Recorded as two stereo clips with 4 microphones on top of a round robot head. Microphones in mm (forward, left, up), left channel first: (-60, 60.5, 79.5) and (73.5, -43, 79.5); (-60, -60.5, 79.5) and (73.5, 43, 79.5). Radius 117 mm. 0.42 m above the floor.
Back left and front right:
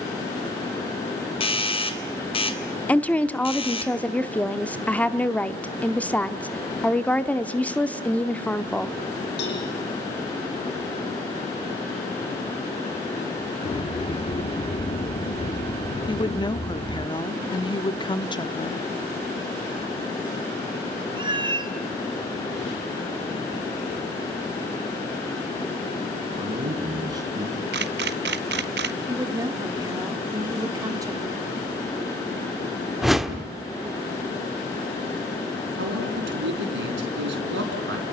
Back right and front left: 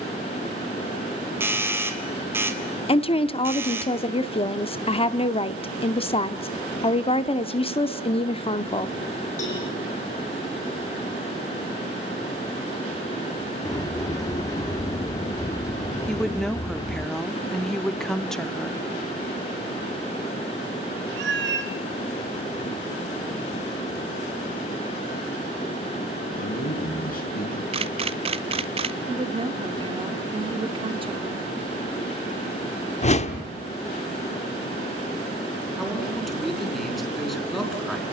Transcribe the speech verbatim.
Enter into all the details of your feelings. I have no right, and besides, I regard them as useless and even harmful. He would know her peril, and he would come to her. He would know her peril, and he would come to her.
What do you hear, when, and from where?
1.4 s a doorbell: 105° left, 2.5 m
2.9 s a woman speaking: 145° right, 0.9 m
9.4 s a cowbell: 170° left, 7.5 m
13.7 s a sliding door: 160° left, 0.6 m
16.1 s a woman speaking: 135° left, 0.8 m
21.2 s a cat meowing: 25° left, 1.5 m
26.3 s a man speaking: 105° right, 6.5 m
27.7 s a camera shutter: 20° right, 0.7 m
29.1 s a woman speaking: 15° left, 1.4 m
33.0 s a whoosh: 125° right, 1.3 m
35.8 s a man speaking: 55° right, 5 m